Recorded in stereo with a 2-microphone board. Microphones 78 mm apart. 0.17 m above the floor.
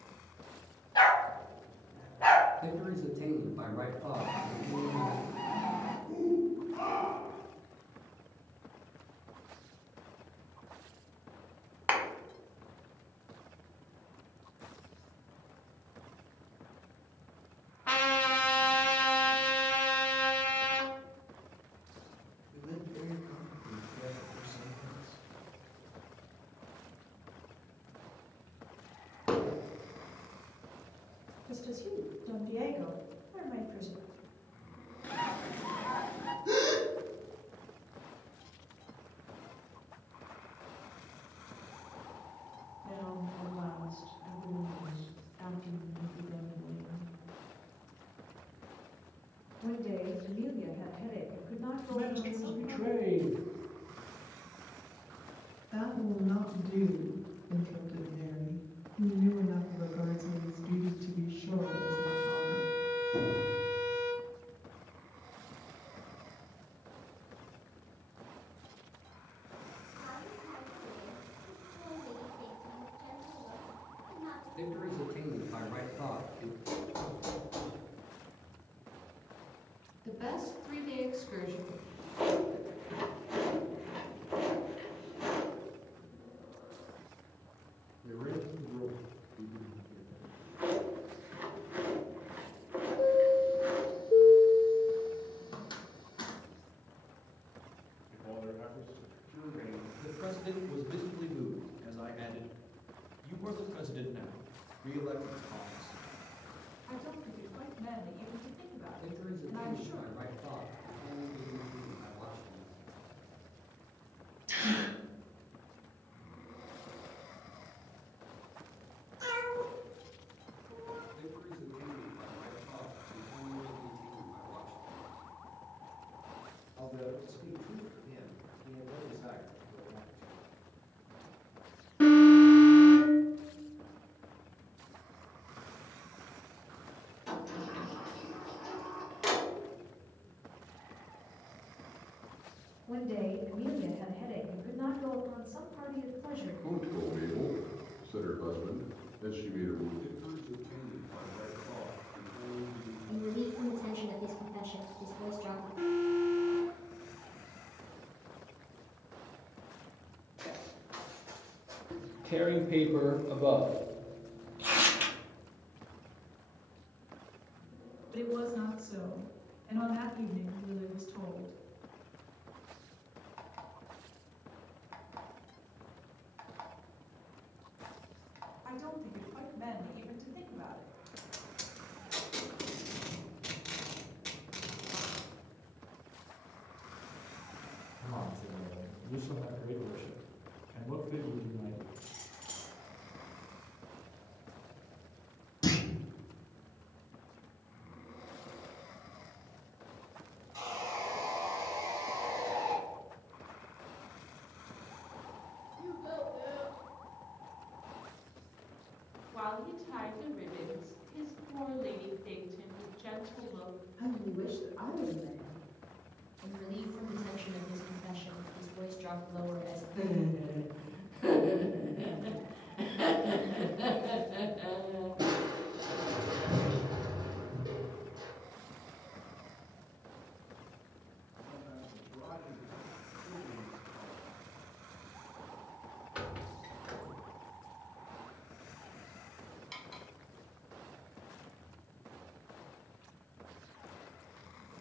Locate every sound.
0.9 s a dog barking: 65° left (ahead or behind), 1.2 m; by 2.5 s 15° left (ahead or behind), 1.9 m
2.6 s a man speaking: 40° right (ahead or behind), 1.4 m
4.1 s a bird: 30° left (ahead or behind), 1.7 m
6.1 s a shout: 25° left (ahead or behind), 1.6 m
11.9 s a clap: 25° right (ahead or behind), 0.8 m
17.9 s a trumpet: 20° left (ahead or behind), 0.8 m
22.5 s a man speaking: 30° right (ahead or behind), 1.8 m
29.3 s hammering: 10° left (ahead or behind), 0.6 m
31.5 s a woman speaking: 45° right (ahead or behind), 1.6 m
35.0 s a bird: 20° left (ahead or behind), 0.6 m
36.5 s a gasp: 65° right (ahead or behind), 1.9 m
42.8 s a woman speaking: 20° left (ahead or behind), 1.1 m
49.6 s a woman speaking: 35° left (ahead or behind), 2.0 m
51.9 s a man speaking: 25° right (ahead or behind), 1.1 m
55.7 s a woman speaking: 20° left (ahead or behind), 1.5 m
61.6 s a violin: 40° right (ahead or behind), 1.3 m
63.1 s a squeak: 65° right (ahead or behind), 2 m
70.0 s a woman speaking: 50° right (ahead or behind), 1.5 m
74.6 s a man speaking: 20° left (ahead or behind), 1.1 m
76.7 s running footsteps: 30° left (ahead or behind), 2 m
80.0 s a woman speaking: 5° left (ahead or behind), 1.9 m
81.7 s a drawer: 5° right (ahead or behind), 1.3 m
88.0 s a man speaking: 40° right (ahead or behind), 2.0 m
90.1 s a drawer: 20° right (ahead or behind), 0.7 m
93.0 s a chime: 75° left (ahead or behind), 0.7 m
98.1 s a man speaking: 20° left (ahead or behind), 1.1 m
100.0 s a man speaking: 10° right (ahead or behind), 1.0 m
106.9 s a woman speaking: 5° right (ahead or behind), 1.9 m
109.0 s a man speaking: 40° right (ahead or behind), 2 m
114.5 s a gasp: 30° right (ahead or behind), 1.0 m
119.2 s a cat meowing: 50° right (ahead or behind), 0.7 m
121.2 s a man speaking: 5° left (ahead or behind), 1.7 m
126.8 s a man speaking: 35° right (ahead or behind), 1.3 m
132.0 s an alarm: 20° left (ahead or behind), 1.1 m
137.3 s a sliding door: centre (ahead or behind), 1.6 m
142.9 s a woman speaking: 20° right (ahead or behind), 1.2 m
146.6 s a man speaking: 20° right (ahead or behind), 1.6 m
150.0 s a man speaking: 25° left (ahead or behind), 1.3 m
153.1 s a woman speaking: 35° right (ahead or behind), 1.2 m
155.8 s an alarm: 30° right (ahead or behind), 1.3 m
160.4 s footsteps: 5° right (ahead or behind), 1.2 m; by 161.8 s 40° right (ahead or behind), 1.8 m
161.9 s tearing paper: 25° right (ahead or behind), 0.8 m
168.1 s a woman speaking: 15° right (ahead or behind), 1.9 m
173.4 s an alarm clock: 35° right (ahead or behind), 0.8 m
178.7 s a woman speaking: 35° right (ahead or behind), 1.2 m
181.1 s tape being pulled: 10° left (ahead or behind), 1.0 m
188.0 s a man speaking: 30° left (ahead or behind), 1.2 m
191.9 s keys jangling: 15° left (ahead or behind), 1.4 m
195.6 s a clunk: 55° left (ahead or behind), 0.6 m
200.5 s sawing: 55° right (ahead or behind), 1.9 m
205.8 s a child speaking: 65° right (ahead or behind), 2 m
209.3 s a woman speaking: 5° left (ahead or behind), 1.4 m
214.0 s a woman speaking: 35° left (ahead or behind), 1.8 m
216.4 s a woman speaking: 10° right (ahead or behind), 1.5 m
219.9 s laughter: 10° left (ahead or behind), 2.0 m
225.2 s crushing: 65° right (ahead or behind), 0.8 m
231.4 s a man speaking: 25° left (ahead or behind), 2 m
236.2 s a squeak: 15° right (ahead or behind), 1.3 m
239.7 s cutlery clinking: 5° left (ahead or behind), 0.6 m